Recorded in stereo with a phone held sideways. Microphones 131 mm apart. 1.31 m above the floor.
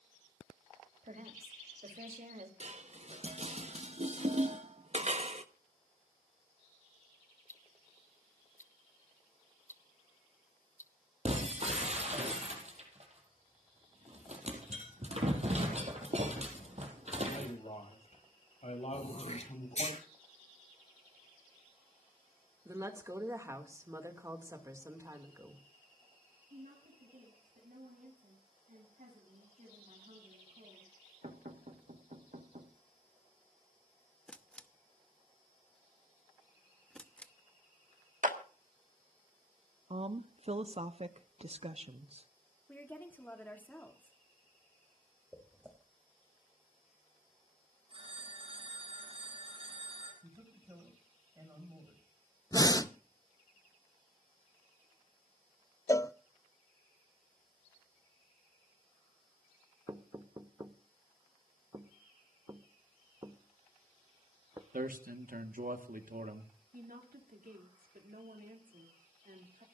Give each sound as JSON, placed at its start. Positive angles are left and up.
{"t": 1.0, "sound": "a woman speaking", "side_deg": -70, "distance_m": 3.0}
{"t": 2.6, "sound": "dishes clattering", "side_deg": -50, "distance_m": 1.1}
{"t": 7.5, "sound": "ticking", "side_deg": 60, "distance_m": 0.9}
{"t": 11.2, "sound": "breaking glass", "side_deg": -50, "distance_m": 4.5}
{"t": 17.2, "sound": "a man speaking", "side_deg": 50, "distance_m": 7.0}
{"t": 18.9, "sound": "throat clearing", "side_deg": 55, "distance_m": 4.5}
{"t": 22.6, "sound": "a woman speaking", "side_deg": -20, "distance_m": 2.0}
{"t": 26.5, "sound": "a woman speaking", "side_deg": -80, "distance_m": 8.5}
{"t": 31.2, "sound": "knocking", "side_deg": -65, "distance_m": 1.4}
{"t": 34.3, "sound": "a camera shutter", "side_deg": 10, "distance_m": 1.0}
{"t": 38.2, "sound": "a clap", "side_deg": -70, "distance_m": 1.8}
{"t": 39.9, "sound": "a woman speaking", "side_deg": -50, "distance_m": 0.7}
{"t": 42.7, "sound": "a woman speaking", "side_deg": 15, "distance_m": 2.5}
{"t": 45.3, "sound": "footsteps", "side_deg": -5, "distance_m": 4.5}
{"t": 47.9, "sound": "a phone ringing", "side_deg": -45, "distance_m": 8.0}
{"t": 50.2, "sound": "a man speaking", "side_deg": -25, "distance_m": 6.0}
{"t": 52.5, "sound": "breathing", "side_deg": 25, "distance_m": 0.9}
{"t": 55.9, "sound": "a cowbell", "side_deg": 20, "distance_m": 0.6}
{"t": 59.9, "sound": "knocking", "side_deg": -25, "distance_m": 0.8}
{"t": 64.7, "sound": "a man speaking", "side_deg": -80, "distance_m": 1.4}
{"t": 66.7, "sound": "a woman speaking", "side_deg": -85, "distance_m": 3.0}